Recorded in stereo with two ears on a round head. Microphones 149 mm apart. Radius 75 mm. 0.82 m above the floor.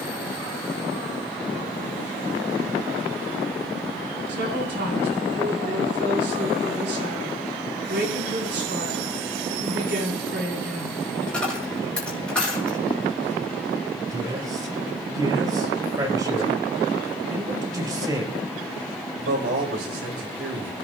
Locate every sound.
4.3 s a woman speaking: 75° right (ahead or behind), 8.5 m
11.3 s a dropped coin: 5° left (ahead or behind), 6 m
14.1 s a man speaking: 25° right (ahead or behind), 3.5 m
19.2 s a man speaking: 80° right, 3.5 m